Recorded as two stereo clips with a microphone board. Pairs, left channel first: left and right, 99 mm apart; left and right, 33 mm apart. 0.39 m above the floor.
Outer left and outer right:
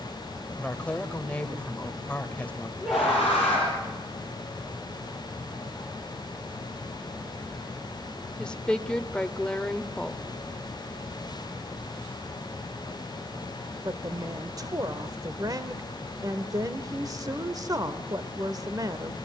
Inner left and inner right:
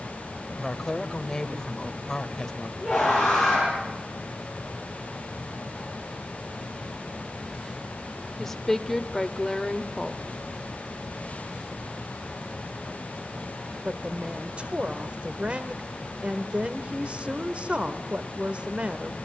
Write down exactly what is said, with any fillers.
But our clerical neighbor from Oak Park has one. Is figured by glaring pulp. But the man tore off the rag, and then he soon saw what was the matter.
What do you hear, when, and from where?
0.6 s a woman speaking: 15° left (ahead or behind), 1.6 m
2.8 s a scream: 5° right (ahead or behind), 8 m
8.4 s a woman speaking: 10° left (ahead or behind), 0.9 m
13.8 s a woman speaking: 35° right (ahead or behind), 1.0 m